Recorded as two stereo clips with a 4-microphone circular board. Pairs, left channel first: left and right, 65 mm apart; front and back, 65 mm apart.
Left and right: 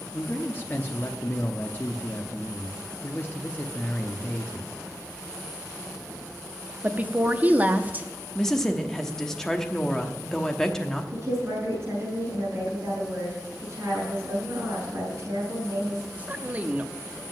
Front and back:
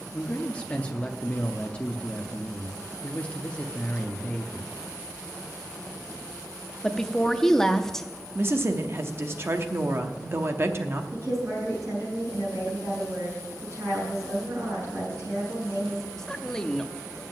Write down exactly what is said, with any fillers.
Ingrid and Spencer left the mill that Tuesday afternoon. It was to visit Barry and Daisy. But before he left, Missus Innet has discharged Nora, though I begged her not to. He kissed Margaret tenderly and obeyed without a word. The child was overawed by the terrible names. Certainly not.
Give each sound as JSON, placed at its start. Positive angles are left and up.
{"t": 0.1, "sound": "a man speaking", "azimuth_deg": 55, "distance_m": 0.6}
{"t": 6.8, "sound": "a woman speaking", "azimuth_deg": -80, "distance_m": 0.6}
{"t": 8.3, "sound": "a woman speaking", "azimuth_deg": 170, "distance_m": 0.9}
{"t": 11.1, "sound": "a woman speaking", "azimuth_deg": -140, "distance_m": 6.0}
{"t": 16.2, "sound": "a man speaking", "azimuth_deg": -75, "distance_m": 0.6}